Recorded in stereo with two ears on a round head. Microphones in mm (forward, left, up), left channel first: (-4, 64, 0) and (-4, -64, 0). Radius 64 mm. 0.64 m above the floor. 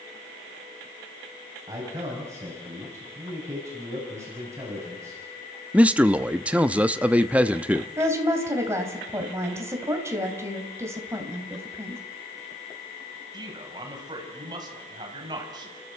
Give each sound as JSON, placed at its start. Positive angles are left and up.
{"t": 1.7, "sound": "a man speaking", "side_deg": -20, "distance_m": 5.0}
{"t": 5.7, "sound": "a man speaking", "side_deg": -10, "distance_m": 0.5}
{"t": 8.0, "sound": "a woman speaking", "side_deg": -20, "distance_m": 3.0}
{"t": 13.3, "sound": "a man speaking", "side_deg": -30, "distance_m": 4.5}